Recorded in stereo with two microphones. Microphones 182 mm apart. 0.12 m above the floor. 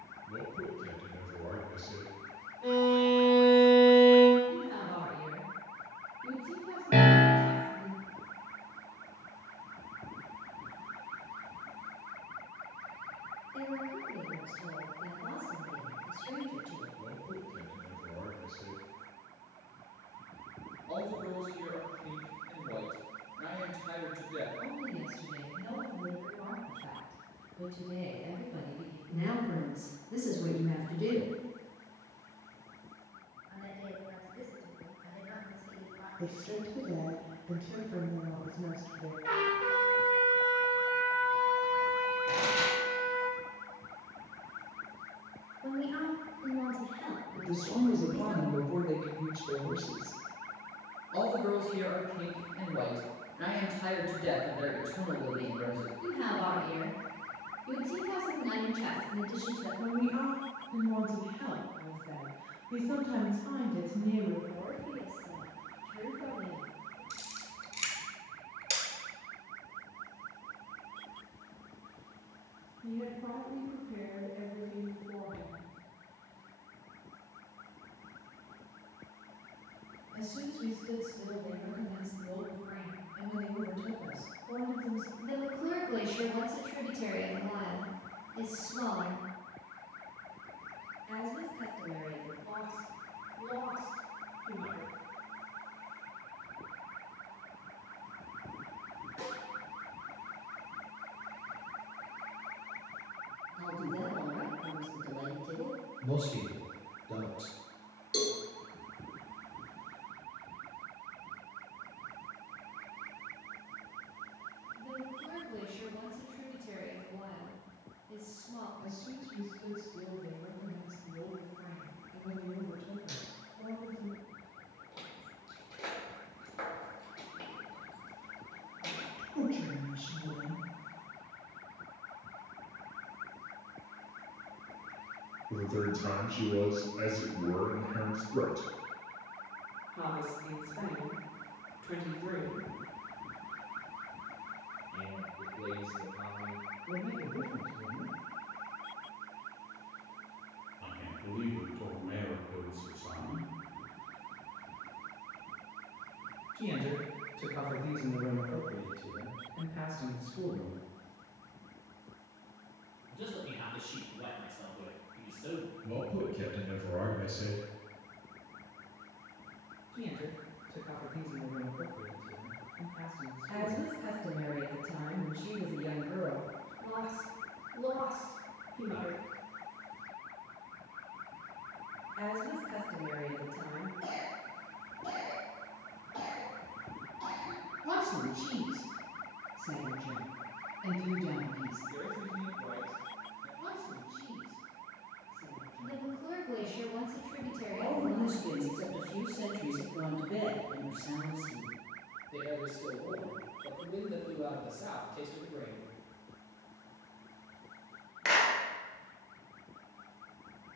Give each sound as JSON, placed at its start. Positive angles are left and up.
{"t": 0.3, "sound": "a man speaking", "side_deg": -5, "distance_m": 1.4}
{"t": 2.6, "sound": "a violin", "side_deg": 5, "distance_m": 1.7}
{"t": 4.5, "sound": "a woman speaking", "side_deg": 35, "distance_m": 1.7}
{"t": 6.9, "sound": "a piano", "side_deg": -45, "distance_m": 0.5}
{"t": 13.5, "sound": "a woman speaking", "side_deg": 10, "distance_m": 1.4}
{"t": 17.0, "sound": "a man speaking", "side_deg": 30, "distance_m": 1.4}
{"t": 20.9, "sound": "a man speaking", "side_deg": -20, "distance_m": 1.5}
{"t": 24.6, "sound": "a woman speaking", "side_deg": -10, "distance_m": 1.1}
{"t": 29.1, "sound": "a woman speaking", "side_deg": 15, "distance_m": 1.1}
{"t": 33.5, "sound": "a woman speaking", "side_deg": -15, "distance_m": 1.1}
{"t": 36.2, "sound": "a woman speaking", "side_deg": -10, "distance_m": 1.1}
{"t": 39.2, "sound": "a trumpet", "side_deg": 45, "distance_m": 1.3}
{"t": 42.3, "sound": "a pop", "side_deg": 45, "distance_m": 1.5}
{"t": 45.6, "sound": "a woman speaking", "side_deg": 0, "distance_m": 1.3}
{"t": 47.4, "sound": "a woman speaking", "side_deg": 25, "distance_m": 1.7}
{"t": 51.1, "sound": "a man speaking", "side_deg": 0, "distance_m": 1.1}
{"t": 56.0, "sound": "a woman speaking", "side_deg": 25, "distance_m": 1.9}
{"t": 59.8, "sound": "a woman speaking", "side_deg": -10, "distance_m": 1.1}
{"t": 64.4, "sound": "a woman speaking", "side_deg": -5, "distance_m": 1.4}
{"t": 67.1, "sound": "a camera shutter", "side_deg": -40, "distance_m": 0.6}
{"t": 72.8, "sound": "a woman speaking", "side_deg": 5, "distance_m": 1.9}
{"t": 75.3, "sound": "a cupboard door", "side_deg": 5, "distance_m": 0.8}
{"t": 80.1, "sound": "a woman speaking", "side_deg": 50, "distance_m": 1.8}
{"t": 85.2, "sound": "a woman speaking", "side_deg": 20, "distance_m": 1.1}
{"t": 91.1, "sound": "a woman speaking", "side_deg": 5, "distance_m": 1.6}
{"t": 92.4, "sound": "a woman speaking", "side_deg": -5, "distance_m": 1.3}
{"t": 99.2, "sound": "a snare drum", "side_deg": -15, "distance_m": 1.2}
{"t": 103.6, "sound": "a woman speaking", "side_deg": -10, "distance_m": 1.2}
{"t": 106.0, "sound": "a man speaking", "side_deg": 30, "distance_m": 1.7}
{"t": 108.1, "sound": "a cowbell", "side_deg": 25, "distance_m": 0.8}
{"t": 114.8, "sound": "a woman speaking", "side_deg": -15, "distance_m": 1.6}
{"t": 118.8, "sound": "a woman speaking", "side_deg": 45, "distance_m": 1.9}
{"t": 123.1, "sound": "a squeak", "side_deg": 20, "distance_m": 1.0}
{"t": 129.2, "sound": "a woman speaking", "side_deg": 10, "distance_m": 1.4}
{"t": 135.5, "sound": "a man speaking", "side_deg": 40, "distance_m": 1.4}
{"t": 139.9, "sound": "a woman speaking", "side_deg": 15, "distance_m": 1.6}
{"t": 144.9, "sound": "a man speaking", "side_deg": 20, "distance_m": 1.1}
{"t": 146.9, "sound": "a man speaking", "side_deg": 30, "distance_m": 1.3}
{"t": 150.8, "sound": "a man speaking", "side_deg": 15, "distance_m": 1.9}
{"t": 156.6, "sound": "a man speaking", "side_deg": 10, "distance_m": 1.7}
{"t": 163.1, "sound": "a man speaking", "side_deg": 30, "distance_m": 1.7}
{"t": 165.8, "sound": "a man speaking", "side_deg": -15, "distance_m": 1.1}
{"t": 169.9, "sound": "a man speaking", "side_deg": 15, "distance_m": 1.8}
{"t": 173.5, "sound": "a woman speaking", "side_deg": -10, "distance_m": 1.5}
{"t": 176.8, "sound": "a woman speaking", "side_deg": -10, "distance_m": 1.1}
{"t": 182.2, "sound": "a woman speaking", "side_deg": 15, "distance_m": 1.3}
{"t": 184.0, "sound": "a cough", "side_deg": 25, "distance_m": 1.4}
{"t": 187.8, "sound": "a woman speaking", "side_deg": -20, "distance_m": 1.1}
{"t": 191.9, "sound": "a man speaking", "side_deg": -20, "distance_m": 1.5}
{"t": 193.6, "sound": "a woman speaking", "side_deg": 20, "distance_m": 1.1}
{"t": 195.8, "sound": "a woman speaking", "side_deg": 20, "distance_m": 1.7}
{"t": 197.8, "sound": "a woman speaking", "side_deg": 15, "distance_m": 1.8}
{"t": 202.3, "sound": "a man speaking", "side_deg": 20, "distance_m": 1.9}
{"t": 208.2, "sound": "a clap", "side_deg": -5, "distance_m": 1.2}